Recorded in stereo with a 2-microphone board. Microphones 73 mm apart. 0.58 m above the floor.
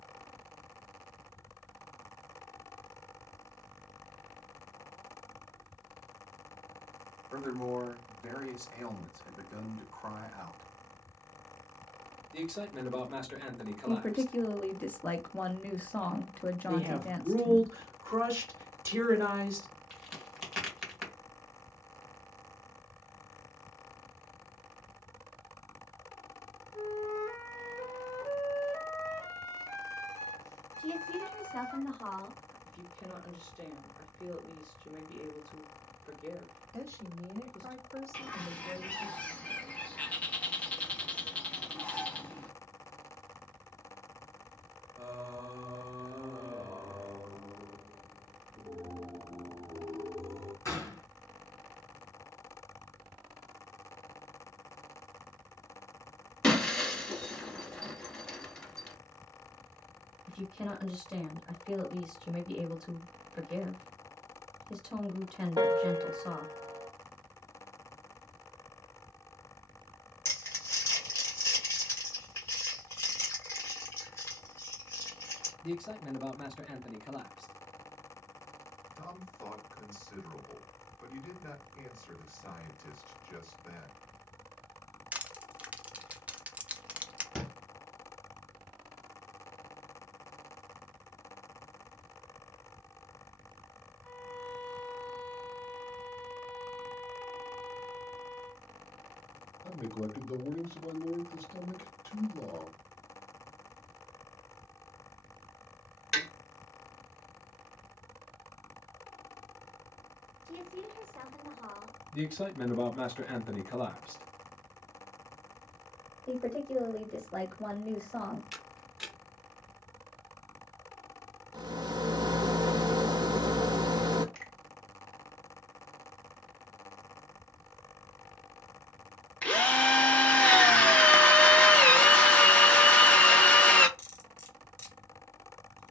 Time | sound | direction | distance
7.3 | a man speaking | 45° left (ahead or behind) | 2 m
12.3 | a man speaking | 5° right (ahead or behind) | 1.4 m
13.9 | a woman speaking | 25° left (ahead or behind) | 0.6 m
16.7 | a man speaking | 35° right (ahead or behind) | 1.0 m
19.9 | a crack | centre (ahead or behind) | 1.8 m
26.7 | a flute | 45° left (ahead or behind) | 1.3 m
30.8 | a woman speaking | 20° left (ahead or behind) | 0.9 m
32.6 | a woman speaking | 20° left (ahead or behind) | 1.1 m
36.7 | a woman speaking | 40° right (ahead or behind) | 1.1 m
38.1 | a bird | 20° left (ahead or behind) | 0.8 m
45.0 | singing | 45° right (ahead or behind) | 0.8 m
50.6 | a gunshot | 40° left (ahead or behind) | 2 m
56.4 | breaking glass | 10° left (ahead or behind) | 1.0 m
60.3 | a woman speaking | 5° right (ahead or behind) | 1.0 m
65.6 | a piano | 70° right (ahead or behind) | 0.7 m
70.2 | crumpling | 35° left (ahead or behind) | 1.7 m
75.6 | a man speaking | centre (ahead or behind) | 0.6 m
79.0 | a man speaking | 35° left (ahead or behind) | 1.7 m
85.1 | crushing | 20° right (ahead or behind) | 0.5 m
87.3 | a thud | 5° left (ahead or behind) | 1.9 m
94.0 | a violin | 20° left (ahead or behind) | 0.5 m
99.6 | a man speaking | 35° left (ahead or behind) | 2.5 m
106.1 | tapping | centre (ahead or behind) | 1.4 m
110.5 | a woman speaking | 30° right (ahead or behind) | 1.1 m
112.1 | a man speaking | 20° left (ahead or behind) | 2.5 m
116.3 | a woman speaking | 20° left (ahead or behind) | 2.5 m
118.5 | a camera shutter | centre (ahead or behind) | 0.6 m
121.5 | a rattle | 85° right | 0.5 m
124.3 | a finger snap | 5° left (ahead or behind) | 1.8 m
129.4 | a drill | 20° left (ahead or behind) | 0.6 m
134.0 | cutlery clinking | 35° left (ahead or behind) | 1.2 m